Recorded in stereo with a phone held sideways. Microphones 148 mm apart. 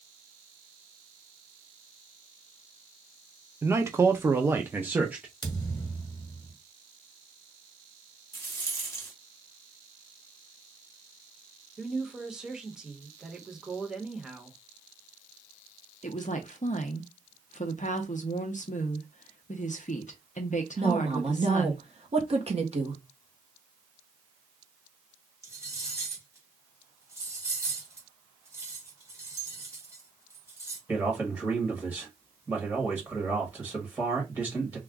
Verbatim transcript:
The knight called for a light and searched. Who knew for a certainty that it was gold anyhow? It was like flying, for the path was worn smooth with his feet and baked no, hard Mama, with the sun. No, what good can it do? He had often dreamed of this, but had always put it off to some far distant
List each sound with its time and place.
3.6 s a man speaking: 20° right (ahead or behind), 0.7 m; by 5.3 s 10° right (ahead or behind), 0.8 m
5.4 s a thud: 30° left (ahead or behind), 1.0 m
8.3 s a rattle: 20° left (ahead or behind), 1.0 m
11.8 s a woman speaking: 5° right (ahead or behind), 1.1 m
16.0 s a woman speaking: 60° left (ahead or behind), 0.5 m
20.8 s a woman speaking: 45° right (ahead or behind), 1.0 m
25.4 s cutlery clinking: 20° right (ahead or behind), 1.2 m
30.9 s a man speaking: 15° right (ahead or behind), 1.2 m